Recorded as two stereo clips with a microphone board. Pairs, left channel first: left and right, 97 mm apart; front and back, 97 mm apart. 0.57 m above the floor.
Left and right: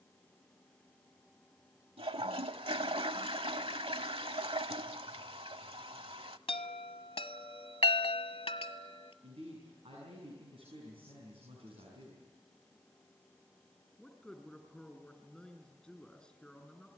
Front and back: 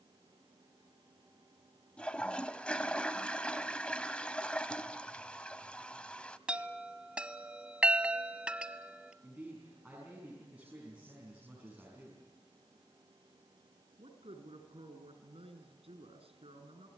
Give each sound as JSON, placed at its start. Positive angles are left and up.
{"t": 2.0, "sound": "a toilet flushing", "azimuth_deg": -80, "distance_m": 0.8}
{"t": 6.5, "sound": "a chime", "azimuth_deg": 100, "distance_m": 1.1}
{"t": 9.2, "sound": "a man speaking", "azimuth_deg": -105, "distance_m": 7.0}
{"t": 14.0, "sound": "a man speaking", "azimuth_deg": 175, "distance_m": 5.0}